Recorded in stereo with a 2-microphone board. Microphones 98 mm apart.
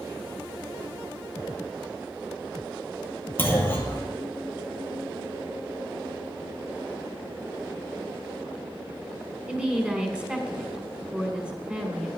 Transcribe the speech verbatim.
Indeed, I expected it, for it is a family of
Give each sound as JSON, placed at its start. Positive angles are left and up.
{"t": 3.4, "sound": "a clunk", "side_deg": 20, "distance_m": 1.9}
{"t": 9.5, "sound": "a woman speaking", "side_deg": -10, "distance_m": 1.5}